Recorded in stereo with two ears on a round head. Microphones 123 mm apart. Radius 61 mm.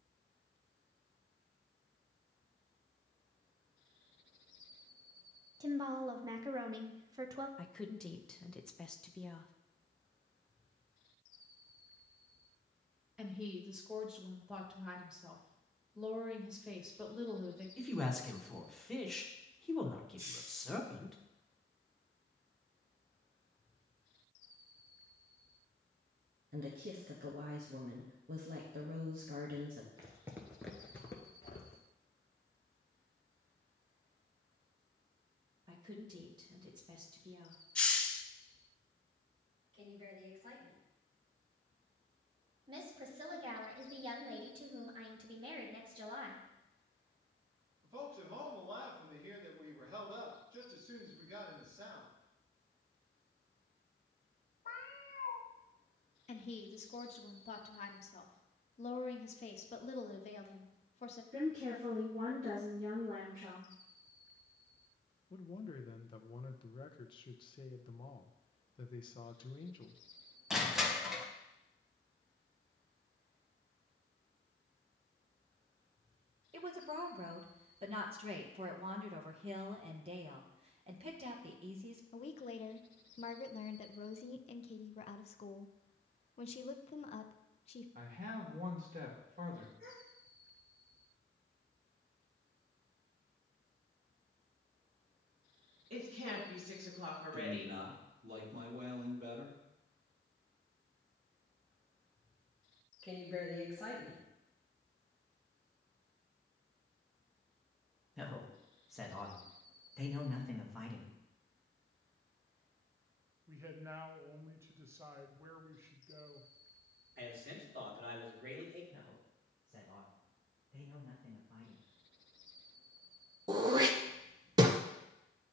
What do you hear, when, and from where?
5.6 s a woman speaking: 30° right (ahead or behind), 0.6 m
7.6 s a woman speaking: 5° left (ahead or behind), 0.6 m
13.2 s a woman speaking: 5° right (ahead or behind), 1.3 m
17.8 s a man speaking: 5° left (ahead or behind), 1.0 m
20.2 s a hiss: 25° right (ahead or behind), 1.1 m
26.5 s a woman speaking: 70° right (ahead or behind), 0.9 m
30.0 s footsteps: 30° right (ahead or behind), 1.2 m; by 31.8 s 45° left (ahead or behind), 1.4 m
35.7 s a woman speaking: 30° right (ahead or behind), 1.4 m
37.8 s a hiss: 10° left (ahead or behind), 0.5 m
39.7 s a woman speaking: 40° right (ahead or behind), 3.5 m
42.7 s a woman speaking: 35° right (ahead or behind), 1.6 m
47.8 s a man speaking: 30° right (ahead or behind), 2.5 m
54.6 s a cat meowing: 65° left (ahead or behind), 1.4 m
56.3 s a woman speaking: 50° left (ahead or behind), 0.9 m
61.3 s a woman speaking: 55° right (ahead or behind), 1.9 m
65.3 s a man speaking: 35° left (ahead or behind), 0.6 m
70.5 s crushing: 5° right (ahead or behind), 0.8 m
76.5 s a woman speaking: 45° right (ahead or behind), 1.0 m
82.1 s a woman speaking: 45° left (ahead or behind), 0.5 m
88.0 s a man speaking: 60° right (ahead or behind), 1.5 m
89.8 s a gasp: 80° right, 1.8 m
95.9 s a woman speaking: 45° right (ahead or behind), 3 m
97.3 s a man speaking: 60° right (ahead or behind), 2 m
103.0 s a woman speaking: centre (ahead or behind), 1.5 m
108.2 s a man speaking: centre (ahead or behind), 1.2 m
113.5 s a man speaking: 20° right (ahead or behind), 0.6 m
117.2 s a man speaking: 75° right (ahead or behind), 2.5 m
118.9 s a man speaking: 10° right (ahead or behind), 4 m
123.5 s throat clearing: 30° right (ahead or behind), 0.6 m